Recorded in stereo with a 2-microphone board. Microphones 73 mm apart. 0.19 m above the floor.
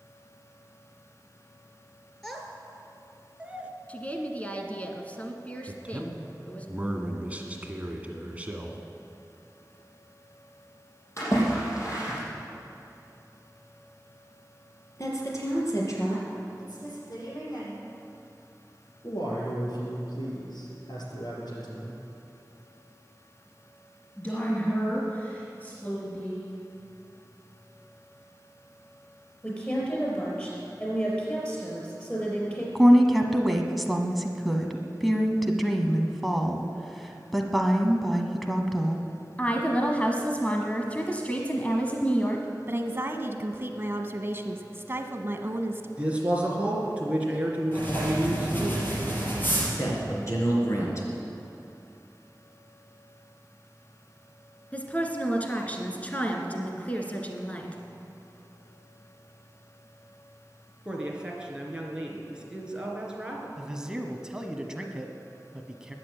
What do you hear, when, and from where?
2.2 s a child speaking: 5° left (ahead or behind), 2.5 m; by 3.7 s 15° right (ahead or behind), 2 m
3.9 s a woman speaking: 20° left (ahead or behind), 1.7 m
5.7 s a man speaking: 20° right (ahead or behind), 1.8 m
11.2 s a splash: 45° left (ahead or behind), 5.5 m
15.0 s a woman speaking: 45° left (ahead or behind), 4 m
16.6 s a woman speaking: 60° left (ahead or behind), 6 m
19.0 s a man speaking: 70° left (ahead or behind), 4.5 m
24.2 s a woman speaking: 20° left (ahead or behind), 3.5 m
29.4 s a woman speaking: 20° left (ahead or behind), 4.5 m
32.8 s a woman speaking: centre (ahead or behind), 1.3 m
39.4 s a woman speaking: 20° left (ahead or behind), 1.1 m
42.7 s a woman speaking: 35° right (ahead or behind), 1.2 m
46.0 s a man speaking: 20° right (ahead or behind), 3 m
47.7 s writing: 25° left (ahead or behind), 5 m
49.8 s a man speaking: 45° left (ahead or behind), 3.5 m
54.7 s a woman speaking: 20° left (ahead or behind), 2 m
60.9 s a woman speaking: 10° right (ahead or behind), 3 m
63.6 s a man speaking: 10° right (ahead or behind), 1.2 m